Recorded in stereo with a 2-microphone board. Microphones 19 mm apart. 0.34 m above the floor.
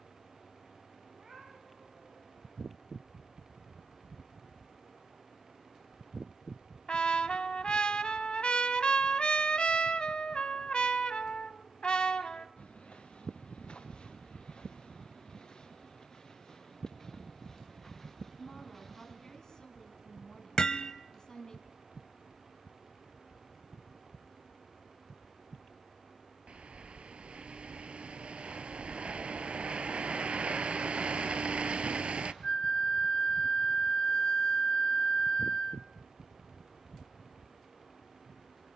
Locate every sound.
1.1 s a cat meowing: 45° right (ahead or behind), 6 m
6.9 s a trumpet: 60° left (ahead or behind), 0.9 m
12.6 s footsteps: 75° left (ahead or behind), 3.5 m; by 19.4 s 10° left (ahead or behind), 4 m
18.4 s a woman speaking: 30° left (ahead or behind), 2.5 m
20.6 s hammering: 40° left (ahead or behind), 0.9 m
26.5 s a bird: 70° right (ahead or behind), 1.0 m
32.4 s a flute: 40° left (ahead or behind), 0.5 m